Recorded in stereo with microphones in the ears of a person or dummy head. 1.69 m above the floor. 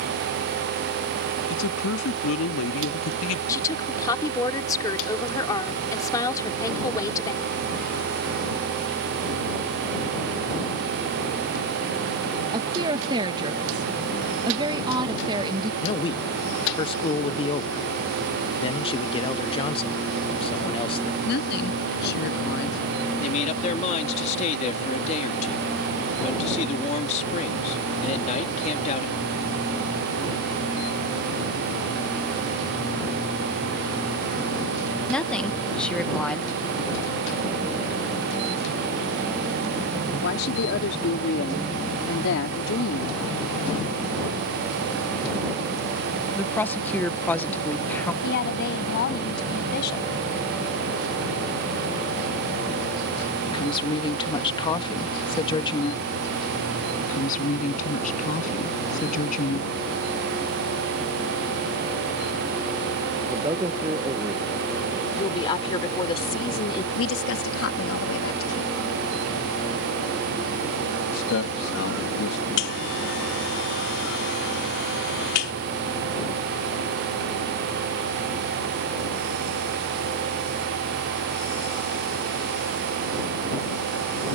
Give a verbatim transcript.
It's a perfect little lady of a cathedral. She took her poppy-bordered skirt over her arm and smiled her thankful way to Beth. A queer affair, Jervis. A very odd affair indeed. No, we. Her school would be over. Then she would get Elder Johnson or someone else there. Nothing, she replied. They made up their minds to stay there for a day or two. Went to see the warm springs, and at night camped out. Nothing, she replied. Why should the others be real, and that a dream? The prosecutor positively pouted. He had a vague longing to be a bishop. I was reading too much coffee, said Georgina. I was reading too much coffee, said Georgina. The bugger flew over. We'll be up here before the season. If we discussed a cotton all the way back to here. Stuff sounded whiskey.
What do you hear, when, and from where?
1.5 s a man speaking: 80° left; by 3.4 s 90° left
3.5 s a woman speaking: 20° left (ahead or behind)
12.5 s a woman speaking: 25° right (ahead or behind)
15.8 s a man speaking: 25° left (ahead or behind)
21.2 s a woman speaking: 65° left (ahead or behind)
23.2 s a man speaking: 40° left (ahead or behind)
35.1 s a woman speaking: 5° left (ahead or behind)
40.2 s a woman speaking: 75° left (ahead or behind)
46.4 s a woman speaking: 10° left (ahead or behind)
48.2 s a woman speaking: 50° left (ahead or behind)
53.4 s a woman speaking: 20° left (ahead or behind)
57.0 s a woman speaking: 50° left (ahead or behind)
63.2 s a man speaking: 20° right (ahead or behind)
65.1 s a woman speaking: 25° left (ahead or behind)
67.0 s a woman speaking: 85° left
71.1 s a man speaking: 85° left
72.6 s a buzzer: 60° left (ahead or behind)